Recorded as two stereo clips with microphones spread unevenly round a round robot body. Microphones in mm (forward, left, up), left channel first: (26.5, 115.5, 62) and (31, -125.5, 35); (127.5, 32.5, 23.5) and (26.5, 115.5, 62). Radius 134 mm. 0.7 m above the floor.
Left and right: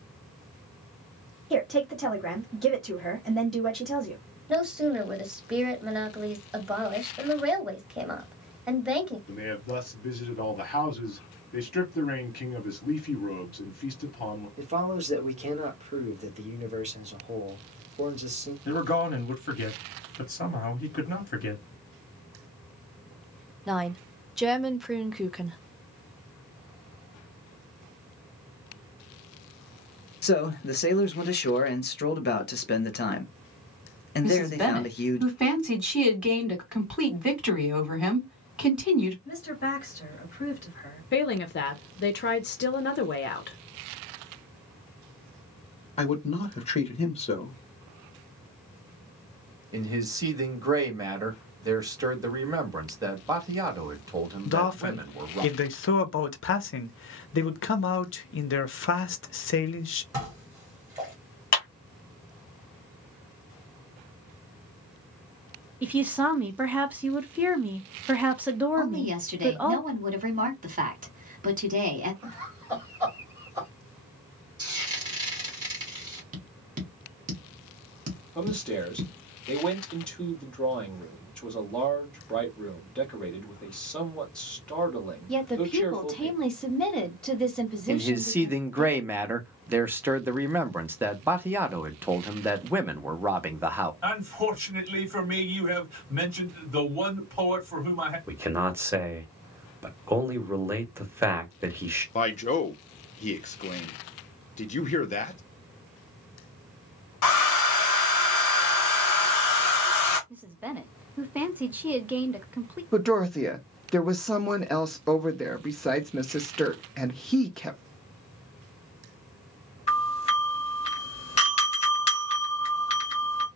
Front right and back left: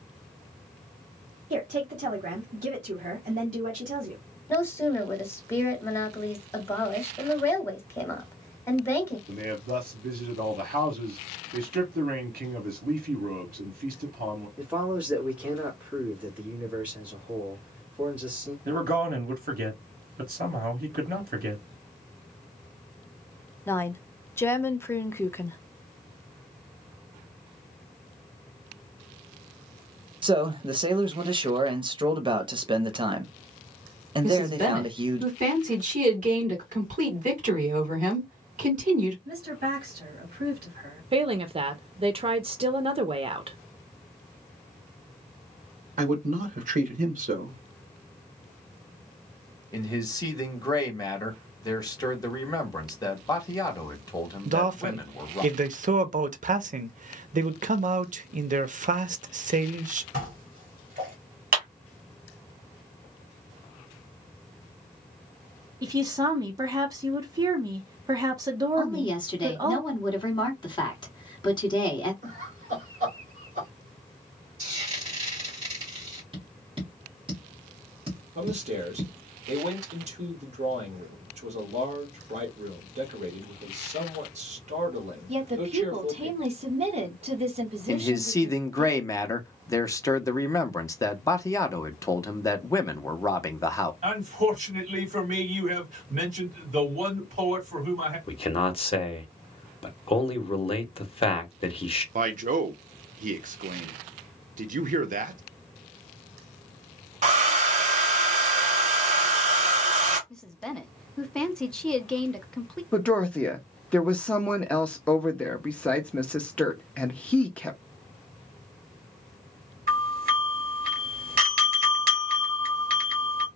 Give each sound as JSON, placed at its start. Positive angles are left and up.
{"t": 1.5, "sound": "a woman speaking", "azimuth_deg": -175, "distance_m": 0.9}
{"t": 4.5, "sound": "a woman speaking", "azimuth_deg": -15, "distance_m": 1.3}
{"t": 9.3, "sound": "a man speaking", "azimuth_deg": 145, "distance_m": 1.9}
{"t": 14.6, "sound": "a man speaking", "azimuth_deg": -125, "distance_m": 1.0}
{"t": 18.6, "sound": "a man speaking", "azimuth_deg": 150, "distance_m": 1.8}
{"t": 23.7, "sound": "a woman speaking", "azimuth_deg": -10, "distance_m": 0.6}
{"t": 30.2, "sound": "a man speaking", "azimuth_deg": 85, "distance_m": 0.8}
{"t": 34.2, "sound": "a woman speaking", "azimuth_deg": -170, "distance_m": 1.9}
{"t": 39.2, "sound": "a woman speaking", "azimuth_deg": 155, "distance_m": 1.6}
{"t": 41.1, "sound": "a woman speaking", "azimuth_deg": 95, "distance_m": 0.6}
{"t": 46.0, "sound": "a man speaking", "azimuth_deg": 155, "distance_m": 1.0}
{"t": 49.7, "sound": "a man speaking", "azimuth_deg": -25, "distance_m": 1.1}
{"t": 54.5, "sound": "a man speaking", "azimuth_deg": 115, "distance_m": 0.6}
{"t": 60.1, "sound": "dishes clattering", "azimuth_deg": -165, "distance_m": 1.7}
{"t": 61.5, "sound": "a clap", "azimuth_deg": 145, "distance_m": 1.4}
{"t": 65.8, "sound": "a woman speaking", "azimuth_deg": -150, "distance_m": 0.6}
{"t": 68.8, "sound": "a woman speaking", "azimuth_deg": -50, "distance_m": 1.4}
{"t": 72.2, "sound": "laughter", "azimuth_deg": -170, "distance_m": 1.7}
{"t": 74.6, "sound": "frying", "azimuth_deg": -155, "distance_m": 1.7}
{"t": 76.3, "sound": "tapping", "azimuth_deg": -150, "distance_m": 0.8}
{"t": 78.3, "sound": "a man speaking", "azimuth_deg": 180, "distance_m": 1.3}
{"t": 85.3, "sound": "a woman speaking", "azimuth_deg": -175, "distance_m": 1.0}
{"t": 87.9, "sound": "a man speaking", "azimuth_deg": -20, "distance_m": 0.6}
{"t": 94.0, "sound": "a man speaking", "azimuth_deg": -165, "distance_m": 2.0}
{"t": 98.3, "sound": "a man speaking", "azimuth_deg": -15, "distance_m": 0.9}
{"t": 102.2, "sound": "a man speaking", "azimuth_deg": 150, "distance_m": 0.5}
{"t": 107.2, "sound": "a hair dryer", "azimuth_deg": 120, "distance_m": 0.6}
{"t": 110.3, "sound": "a woman speaking", "azimuth_deg": -35, "distance_m": 0.5}
{"t": 112.9, "sound": "a woman speaking", "azimuth_deg": -10, "distance_m": 0.5}
{"t": 119.9, "sound": "a doorbell", "azimuth_deg": 155, "distance_m": 1.8}